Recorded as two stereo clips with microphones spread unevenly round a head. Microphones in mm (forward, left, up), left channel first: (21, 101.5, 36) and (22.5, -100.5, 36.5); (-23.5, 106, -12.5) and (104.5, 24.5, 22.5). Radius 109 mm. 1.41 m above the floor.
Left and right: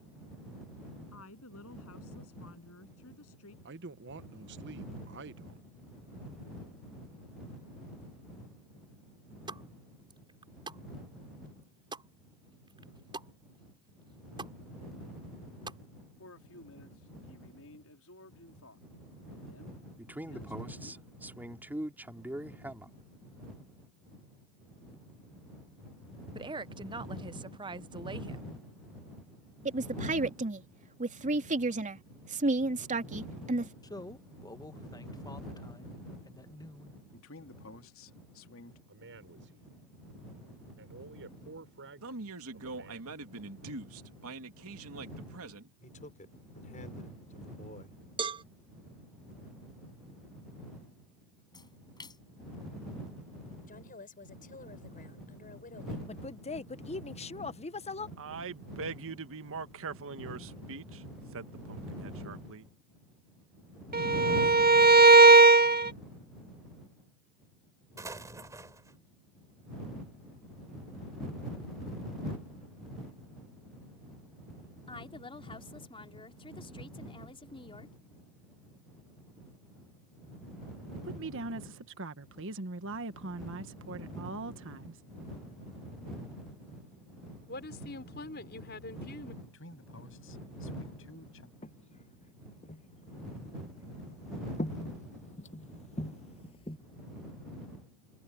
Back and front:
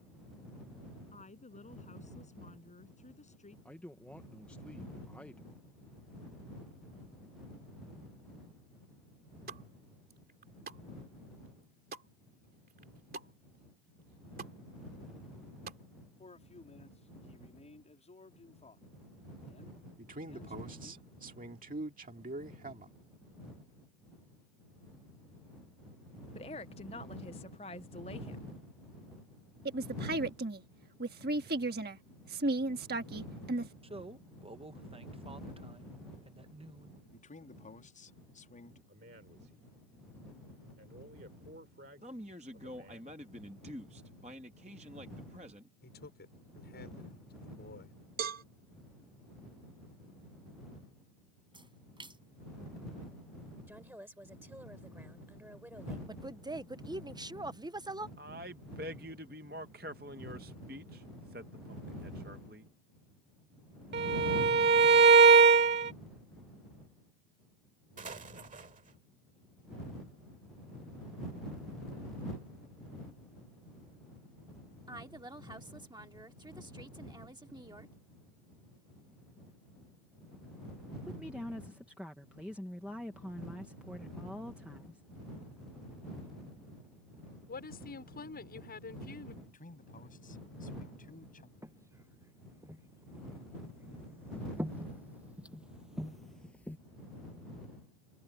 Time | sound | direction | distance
1.1 | a woman speaking | 110° left | ?
3.6 | a man speaking | 125° right | ?
9.5 | a pop | 20° right | ?
16.2 | a man speaking | 105° left | ?
20.0 | a man speaking | 10° right | ?
26.4 | a woman speaking | 155° right | ?
29.6 | a woman speaking | 35° right | ?
33.8 | a man speaking | 20° left | ?
37.1 | a man speaking | 115° left | ?
38.9 | a man speaking | 65° right | ?
42.0 | a man speaking | 95° right | ?
45.8 | a man speaking | 145° left | ?
48.2 | a cowbell | 25° right | ?
51.5 | a splash | 20° left | ?
53.7 | a woman speaking | 45° left | ?
56.1 | a woman speaking | 30° left | ?
58.2 | a man speaking | 75° right | ?
63.9 | a violin | 45° right | ?
68.0 | an explosion | 15° right | ?
74.9 | a woman speaking | 25° left | ?
81.0 | a woman speaking | 120° right | ?
87.5 | a woman speaking | 135° left | ?
89.4 | a man speaking | 120° left | ?
91.6 | footsteps | 35° left | ?